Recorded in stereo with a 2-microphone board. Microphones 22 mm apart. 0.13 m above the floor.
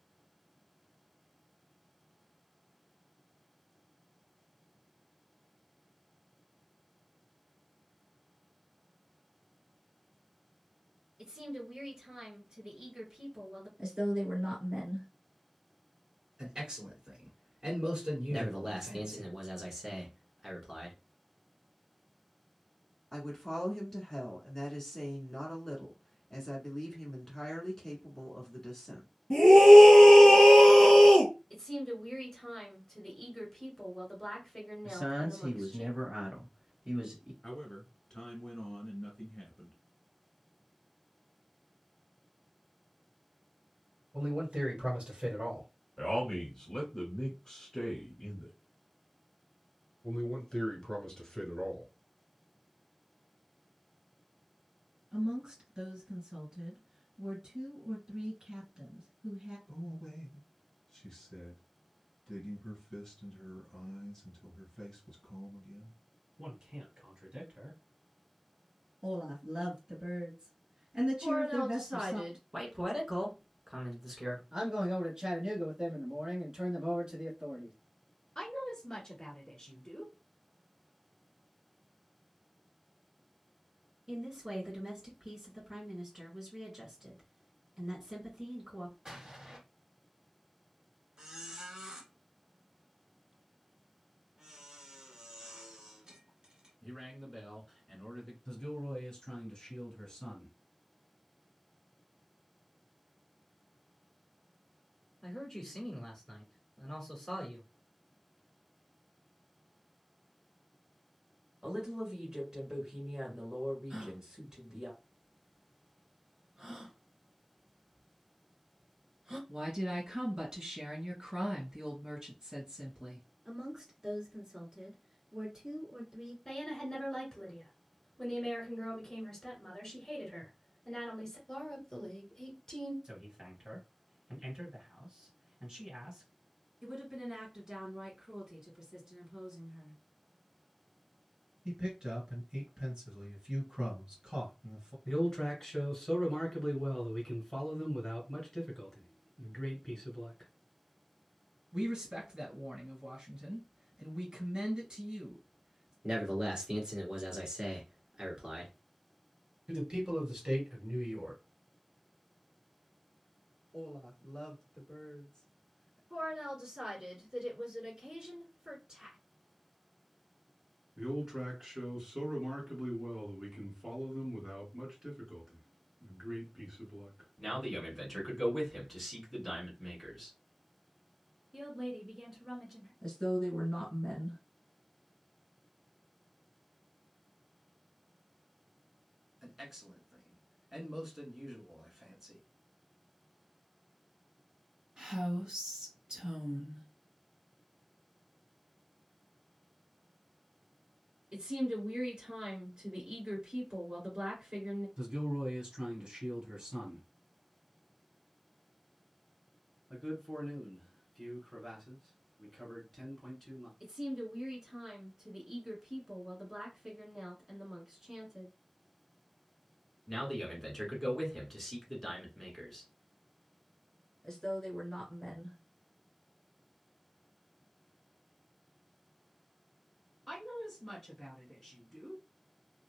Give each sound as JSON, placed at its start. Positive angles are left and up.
{"t": 11.2, "sound": "a woman speaking", "side_deg": -40, "distance_m": 1.9}
{"t": 13.8, "sound": "a woman speaking", "side_deg": -45, "distance_m": 2.0}
{"t": 16.4, "sound": "a man speaking", "side_deg": -35, "distance_m": 1.9}
{"t": 18.3, "sound": "a man speaking", "side_deg": -10, "distance_m": 1.4}
{"t": 23.1, "sound": "a woman speaking", "side_deg": 15, "distance_m": 1.2}
{"t": 29.3, "sound": "a scream", "side_deg": 20, "distance_m": 1.9}
{"t": 31.5, "sound": "a woman speaking", "side_deg": 20, "distance_m": 1.4}
{"t": 34.8, "sound": "a man speaking", "side_deg": -40, "distance_m": 2.0}
{"t": 37.4, "sound": "a man speaking", "side_deg": 25, "distance_m": 1.2}
{"t": 44.1, "sound": "a man speaking", "side_deg": -45, "distance_m": 1.8}
{"t": 46.0, "sound": "a man speaking", "side_deg": 20, "distance_m": 1.5}
{"t": 50.0, "sound": "a man speaking", "side_deg": 30, "distance_m": 1.4}
{"t": 55.1, "sound": "a woman speaking", "side_deg": -40, "distance_m": 2.0}
{"t": 59.7, "sound": "a man speaking", "side_deg": 20, "distance_m": 1.8}
{"t": 66.4, "sound": "a man speaking", "side_deg": -50, "distance_m": 1.9}
{"t": 69.0, "sound": "a woman speaking", "side_deg": -35, "distance_m": 2.0}
{"t": 71.2, "sound": "a woman speaking", "side_deg": -30, "distance_m": 1.3}
{"t": 72.5, "sound": "a man speaking", "side_deg": -10, "distance_m": 1.2}
{"t": 74.5, "sound": "a man speaking", "side_deg": -35, "distance_m": 1.2}
{"t": 78.3, "sound": "a woman speaking", "side_deg": 25, "distance_m": 1.2}
{"t": 84.1, "sound": "a woman speaking", "side_deg": -10, "distance_m": 1.6}
{"t": 89.0, "sound": "an explosion", "side_deg": -35, "distance_m": 1.9}
{"t": 91.2, "sound": "a squeak", "side_deg": -35, "distance_m": 1.1}
{"t": 96.8, "sound": "a man speaking", "side_deg": 10, "distance_m": 1.3}
{"t": 98.5, "sound": "a man speaking", "side_deg": 30, "distance_m": 1.3}
{"t": 105.2, "sound": "a man speaking", "side_deg": 20, "distance_m": 1.3}
{"t": 111.6, "sound": "a woman speaking", "side_deg": -25, "distance_m": 1.8}
{"t": 113.9, "sound": "a gasp", "side_deg": -40, "distance_m": 2.0}
{"t": 119.5, "sound": "a woman speaking", "side_deg": -35, "distance_m": 2.0}
{"t": 123.5, "sound": "a woman speaking", "side_deg": -30, "distance_m": 1.7}
{"t": 126.5, "sound": "a woman speaking", "side_deg": 20, "distance_m": 1.3}
{"t": 131.5, "sound": "a woman speaking", "side_deg": 25, "distance_m": 1.3}
{"t": 133.0, "sound": "a man speaking", "side_deg": -40, "distance_m": 2.0}
{"t": 136.8, "sound": "a woman speaking", "side_deg": -30, "distance_m": 2.0}
{"t": 141.7, "sound": "a man speaking", "side_deg": -40, "distance_m": 2.0}
{"t": 145.1, "sound": "a man speaking", "side_deg": 25, "distance_m": 1.6}
{"t": 151.7, "sound": "a man speaking", "side_deg": -35, "distance_m": 2.0}
{"t": 156.0, "sound": "a man speaking", "side_deg": -40, "distance_m": 1.6}
{"t": 159.7, "sound": "a man speaking", "side_deg": -40, "distance_m": 1.8}
{"t": 163.7, "sound": "a woman speaking", "side_deg": 25, "distance_m": 1.2}
{"t": 166.1, "sound": "a woman speaking", "side_deg": -35, "distance_m": 2.0}
{"t": 171.0, "sound": "a man speaking", "side_deg": -20, "distance_m": 1.3}
{"t": 177.4, "sound": "a man speaking", "side_deg": 0, "distance_m": 1.7}
{"t": 181.5, "sound": "a woman speaking", "side_deg": -10, "distance_m": 1.4}
{"t": 183.0, "sound": "a woman speaking", "side_deg": 20, "distance_m": 1.7}
{"t": 189.4, "sound": "a man speaking", "side_deg": -15, "distance_m": 1.1}
{"t": 195.0, "sound": "a woman speaking", "side_deg": -35, "distance_m": 2.0}
{"t": 201.3, "sound": "a woman speaking", "side_deg": -40, "distance_m": 1.9}
{"t": 205.0, "sound": "a man speaking", "side_deg": -45, "distance_m": 2.0}
{"t": 209.9, "sound": "a man speaking", "side_deg": 5, "distance_m": 1.7}
{"t": 213.8, "sound": "a woman speaking", "side_deg": -25, "distance_m": 1.3}
{"t": 220.1, "sound": "a man speaking", "side_deg": 10, "distance_m": 1.2}
{"t": 224.2, "sound": "a woman speaking", "side_deg": 30, "distance_m": 1.5}
{"t": 230.3, "sound": "a woman speaking", "side_deg": 5, "distance_m": 1.6}